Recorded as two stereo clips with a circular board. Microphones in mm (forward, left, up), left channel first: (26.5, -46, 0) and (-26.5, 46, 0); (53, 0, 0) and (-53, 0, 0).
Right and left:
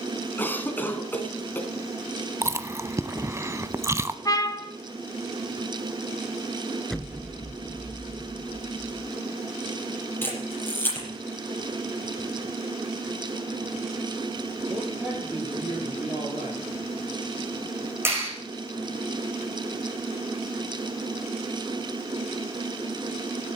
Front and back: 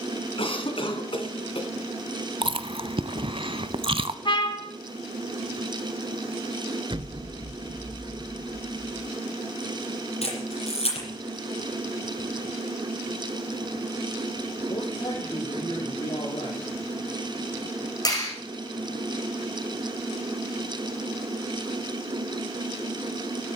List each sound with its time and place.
0.4 s a cough: 10° left, 2.5 m
2.4 s chewing: straight behind, 0.6 m
4.2 s a trumpet: 15° right, 1.3 m
6.9 s an explosion: 145° right, 1.0 m
10.2 s a camera shutter: 10° left, 7 m
14.7 s a man speaking: 45° left, 6.5 m
18.1 s a clap: 50° left, 9.5 m